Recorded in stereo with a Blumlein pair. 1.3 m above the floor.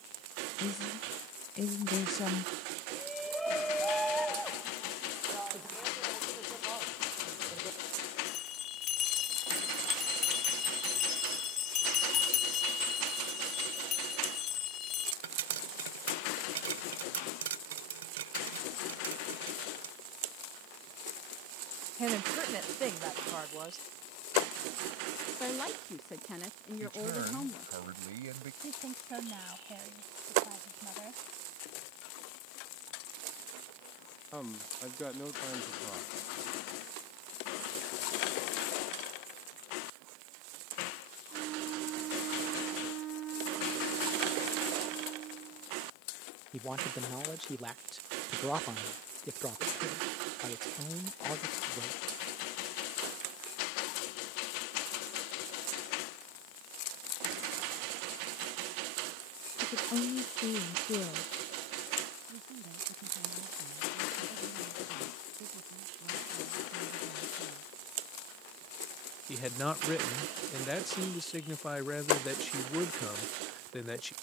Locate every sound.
0.6 s a woman speaking: 30° left
2.9 s a shout: 5° right
8.3 s a bell: 30° left
15.2 s a pop: 60° right
22.0 s a woman speaking: 30° right
25.4 s a woman speaking: 10° left
26.8 s a man speaking: 60° right
28.6 s a woman speaking: 25° right
34.3 s a man speaking: straight ahead
41.3 s a flute: 35° right
46.5 s a man speaking: straight ahead
59.6 s a woman speaking: 30° left
62.3 s a woman speaking: 45° right
69.3 s a man speaking: 5° left